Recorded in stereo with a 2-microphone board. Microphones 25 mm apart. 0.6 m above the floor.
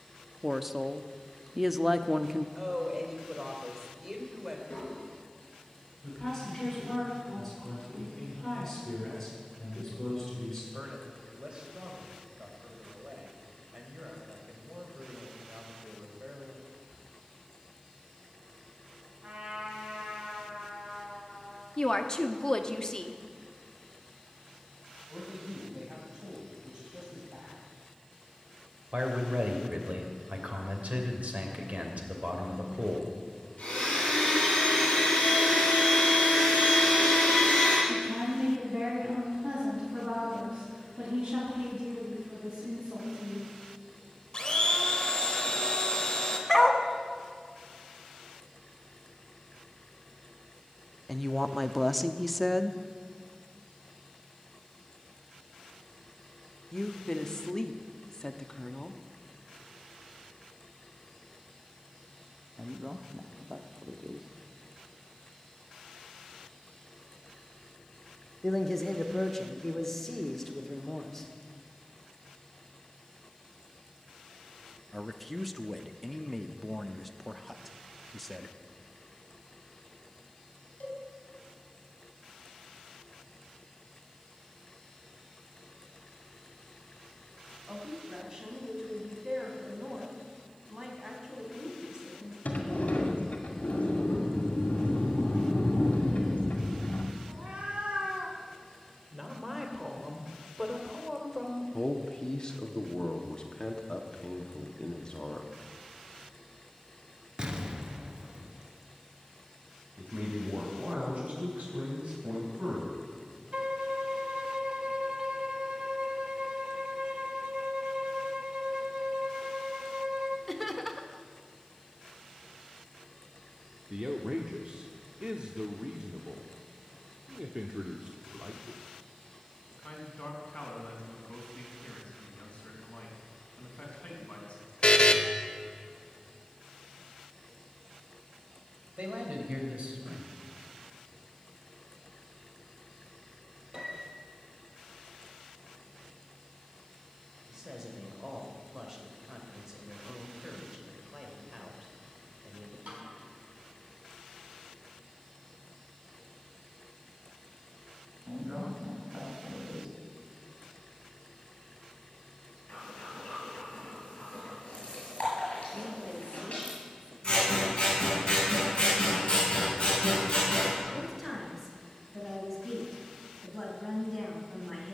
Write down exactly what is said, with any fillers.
Poor soul. He is like one can. Oh, and you put offers. If you went. The passengers were consequently in high spirits and disposed to be spurted. Less strong got further away, and Europe got more burden now that they were fairly. You are too good, you see. What do you do? They haven't told you, which is just as bad. Firewood ready, Ridley, I commented and sank again to the bottom of the pool. It can make it very unpleasant for Baldos, but he shall pay dearly for this insult to you. And you want my blessing, he said? You've been asleep, said the colonel. Feeling his end approaching, he was seized with remorse. I refuse to wed any maid born in this poor hut, he said. A wheat ration, which would be fair for the North, might actually increase it. Not my poem, but a poem from... The whole peace of the world was pent up painfully in his arms. It may be worthwhile just to explain this point further. The outrageous is the reasonable, if introduced lightly. A kind of dark pallor lends a ghostly appearance to the uncertain light, an effect heightened by this. They landed here this spring. He says that they all flush with confidence in their own courage and fighting out, and yet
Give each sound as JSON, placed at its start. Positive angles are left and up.
{"t": 0.4, "sound": "a woman speaking", "side_deg": -15, "distance_m": 0.8}
{"t": 2.5, "sound": "a woman speaking", "side_deg": -20, "distance_m": 3.0}
{"t": 4.7, "sound": "dishes clattering", "side_deg": 50, "distance_m": 5.0}
{"t": 6.0, "sound": "a woman speaking", "side_deg": 15, "distance_m": 8.5}
{"t": 10.7, "sound": "a man speaking", "side_deg": -45, "distance_m": 3.0}
{"t": 16.7, "sound": "whispering", "side_deg": -50, "distance_m": 3.0}
{"t": 19.2, "sound": "a trumpet", "side_deg": -60, "distance_m": 6.0}
{"t": 21.8, "sound": "a woman speaking", "side_deg": 25, "distance_m": 1.0}
{"t": 25.1, "sound": "a man speaking", "side_deg": -25, "distance_m": 3.0}
{"t": 28.9, "sound": "a man speaking", "side_deg": -70, "distance_m": 2.5}
{"t": 33.6, "sound": "a blender", "side_deg": 55, "distance_m": 7.5}
{"t": 37.9, "sound": "a woman speaking", "side_deg": -70, "distance_m": 4.5}
{"t": 44.3, "sound": "a blender", "side_deg": 35, "distance_m": 2.0}
{"t": 46.5, "sound": "a dog barking", "side_deg": 10, "distance_m": 1.5}
{"t": 51.1, "sound": "a woman speaking", "side_deg": -5, "distance_m": 0.8}
{"t": 56.7, "sound": "a woman speaking", "side_deg": 20, "distance_m": 0.9}
{"t": 62.6, "sound": "a woman speaking", "side_deg": -15, "distance_m": 0.8}
{"t": 68.4, "sound": "a man speaking", "side_deg": 5, "distance_m": 1.3}
{"t": 74.9, "sound": "a man speaking", "side_deg": -5, "distance_m": 0.8}
{"t": 80.8, "sound": "a cowbell", "side_deg": 75, "distance_m": 3.5}
{"t": 87.7, "sound": "a woman speaking", "side_deg": -25, "distance_m": 4.0}
{"t": 92.5, "sound": "a sliding door", "side_deg": 85, "distance_m": 2.0}
{"t": 97.3, "sound": "a cat meowing", "side_deg": -65, "distance_m": 2.0}
{"t": 99.1, "sound": "a woman speaking", "side_deg": -10, "distance_m": 2.5}
{"t": 101.7, "sound": "a man speaking", "side_deg": 25, "distance_m": 1.1}
{"t": 107.4, "sound": "an explosion", "side_deg": -35, "distance_m": 1.4}
{"t": 110.0, "sound": "a man speaking", "side_deg": -75, "distance_m": 4.5}
{"t": 113.5, "sound": "a violin", "side_deg": -45, "distance_m": 0.7}
{"t": 120.5, "sound": "laughter", "side_deg": 0, "distance_m": 1.4}
{"t": 123.9, "sound": "a man speaking", "side_deg": -45, "distance_m": 1.0}
{"t": 129.7, "sound": "a man speaking", "side_deg": 50, "distance_m": 4.0}
{"t": 134.8, "sound": "a buzzer", "side_deg": 40, "distance_m": 1.2}
{"t": 139.0, "sound": "a man speaking", "side_deg": -70, "distance_m": 3.0}
{"t": 143.7, "sound": "a piano", "side_deg": -30, "distance_m": 4.5}
{"t": 147.5, "sound": "a man speaking", "side_deg": -15, "distance_m": 3.0}
{"t": 152.9, "sound": "a snare drum", "side_deg": -70, "distance_m": 6.0}
{"t": 158.2, "sound": "a woman speaking", "side_deg": -40, "distance_m": 6.0}
{"t": 162.7, "sound": "breathing", "side_deg": 60, "distance_m": 7.0}
{"t": 165.7, "sound": "a woman speaking", "side_deg": -75, "distance_m": 2.5}
{"t": 167.2, "sound": "scissors", "side_deg": 40, "distance_m": 6.5}
{"t": 170.9, "sound": "a woman speaking", "side_deg": 0, "distance_m": 4.5}